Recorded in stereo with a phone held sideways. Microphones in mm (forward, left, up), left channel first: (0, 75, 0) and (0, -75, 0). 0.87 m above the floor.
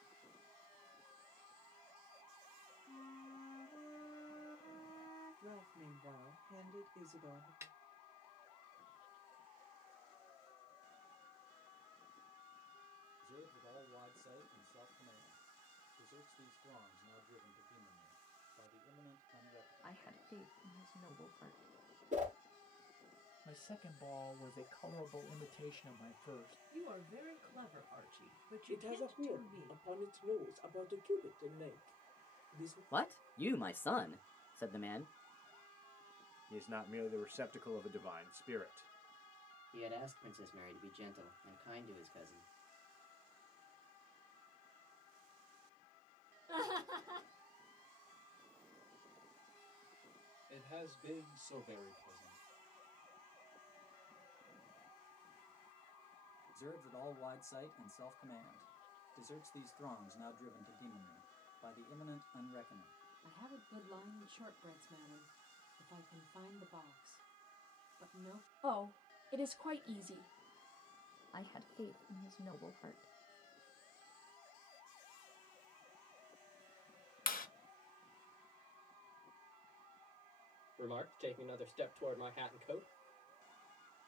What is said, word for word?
Ralph, meanwhile, handed Isidore. Observed with all wide sight and self-command, deserts these throngs now driven to demonry by the imminent unrecognised. I had faith in his noble heart. My second ball was a colorable imitation of my first. You are very clever, Archie, but you it can't has a horn me. upon its nose about a cubit in length. This what? You, my son? Said the man. He is not merely the receptacle of a divine spirit. He had asked Princess Mary to be gentle and kind to his cousin. It has been so very pleasant. Observed with all wide sight and self-command, deserts these throngs now driven to demonry by the imminent unreckoning. I have a good line in Shortbread's manner, if I can find the box. But no. Oh, it is quite easy. I had faith in his noble heart. Remarked, taking another step toward my hat and coat.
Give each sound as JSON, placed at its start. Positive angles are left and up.
{"t": 2.9, "sound": "a flute", "side_deg": 25, "distance_m": 0.9}
{"t": 5.4, "sound": "a woman speaking", "side_deg": -45, "distance_m": 1.6}
{"t": 7.6, "sound": "a snare drum", "side_deg": -20, "distance_m": 0.6}
{"t": 13.2, "sound": "a man speaking", "side_deg": -70, "distance_m": 2.5}
{"t": 19.8, "sound": "a woman speaking", "side_deg": 5, "distance_m": 0.9}
{"t": 22.1, "sound": "a whoosh", "side_deg": -55, "distance_m": 1.3}
{"t": 23.4, "sound": "a man speaking", "side_deg": 30, "distance_m": 1.1}
{"t": 26.7, "sound": "a woman speaking", "side_deg": -80, "distance_m": 1.7}
{"t": 28.7, "sound": "a woman speaking", "side_deg": -55, "distance_m": 1.7}
{"t": 32.9, "sound": "a man speaking", "side_deg": 15, "distance_m": 0.7}
{"t": 36.5, "sound": "a man speaking", "side_deg": -15, "distance_m": 0.6}
{"t": 39.7, "sound": "a man speaking", "side_deg": -45, "distance_m": 1.6}
{"t": 46.5, "sound": "laughter", "side_deg": -25, "distance_m": 0.9}
{"t": 50.5, "sound": "a man speaking", "side_deg": -55, "distance_m": 1.9}
{"t": 56.5, "sound": "a man speaking", "side_deg": 20, "distance_m": 1.1}
{"t": 63.2, "sound": "a woman speaking", "side_deg": -30, "distance_m": 1.1}
{"t": 68.6, "sound": "a woman speaking", "side_deg": -35, "distance_m": 1.1}
{"t": 71.3, "sound": "a woman speaking", "side_deg": 25, "distance_m": 0.6}
{"t": 77.3, "sound": "a clap", "side_deg": 70, "distance_m": 0.7}
{"t": 80.8, "sound": "a man speaking", "side_deg": -50, "distance_m": 1.9}